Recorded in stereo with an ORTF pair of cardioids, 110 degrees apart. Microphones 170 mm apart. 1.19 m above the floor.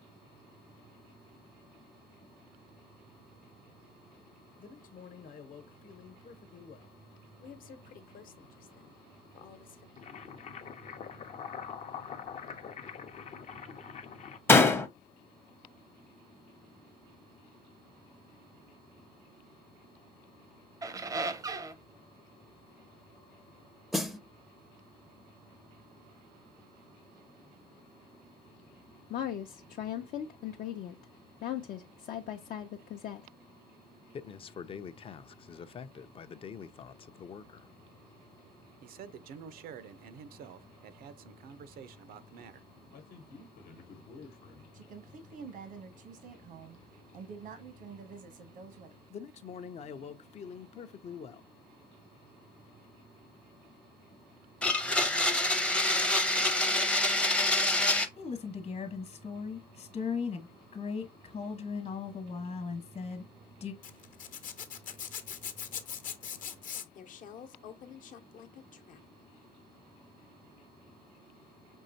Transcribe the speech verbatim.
The next morning I awoke feeling perfectly well. We observed pretty closely just then, for all of us. Marius, triumphant and radiant, mounted side by side with Cosette. Fitness for daily tasks is affected by the daily thoughts of the worker. He said that General Sheridan and himself had had some conversation about the matter. I think you put in a good word for him. She completely abandoned her Tuesday at home and did not return the visits of those women. The next morning I awoke feeling perfectly well. He listened to Garabin's story, stirring a great cauldron all the while, and said, "Do their shells open and shut like a trap."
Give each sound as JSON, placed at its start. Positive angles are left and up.
{"t": 4.6, "sound": "a man speaking", "azimuth_deg": 60, "distance_m": 1.0}
{"t": 7.4, "sound": "a woman speaking", "azimuth_deg": 60, "distance_m": 1.0}
{"t": 10.0, "sound": "boiling", "azimuth_deg": 50, "distance_m": 0.6}
{"t": 14.5, "sound": "a door slam", "azimuth_deg": 15, "distance_m": 0.7}
{"t": 20.8, "sound": "a squeak", "azimuth_deg": -20, "distance_m": 0.5}
{"t": 23.9, "sound": "a snare drum", "azimuth_deg": 0, "distance_m": 0.5}
{"t": 29.1, "sound": "a woman speaking", "azimuth_deg": 60, "distance_m": 0.6}
{"t": 34.1, "sound": "a man speaking", "azimuth_deg": 35, "distance_m": 0.5}
{"t": 38.8, "sound": "a man speaking", "azimuth_deg": -70, "distance_m": 0.5}
{"t": 42.9, "sound": "a man speaking", "azimuth_deg": 70, "distance_m": 1.0}
{"t": 44.7, "sound": "a woman speaking", "azimuth_deg": -70, "distance_m": 0.8}
{"t": 49.1, "sound": "a man speaking", "azimuth_deg": 45, "distance_m": 0.6}
{"t": 54.6, "sound": "a blender", "azimuth_deg": 5, "distance_m": 0.6}
{"t": 58.2, "sound": "a woman speaking", "azimuth_deg": 40, "distance_m": 1.2}
{"t": 63.8, "sound": "a zipper", "azimuth_deg": 55, "distance_m": 0.9}
{"t": 67.0, "sound": "a woman speaking", "azimuth_deg": 60, "distance_m": 0.9}